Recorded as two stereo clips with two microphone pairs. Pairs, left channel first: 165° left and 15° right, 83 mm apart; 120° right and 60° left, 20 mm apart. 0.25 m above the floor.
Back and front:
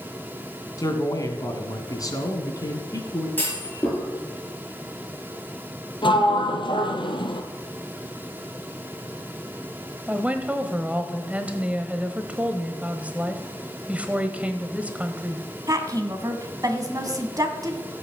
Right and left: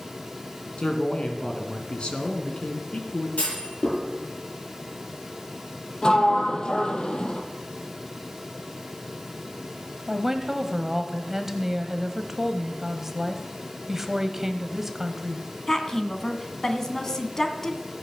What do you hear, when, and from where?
0.8 s a man speaking: 150° right, 2.5 m
3.4 s a clunk: 125° right, 7 m
6.0 s a sliding door: 165° right, 1.4 m
10.1 s a woman speaking: 20° left, 1.2 m
15.7 s a woman speaking: 50° right, 1.9 m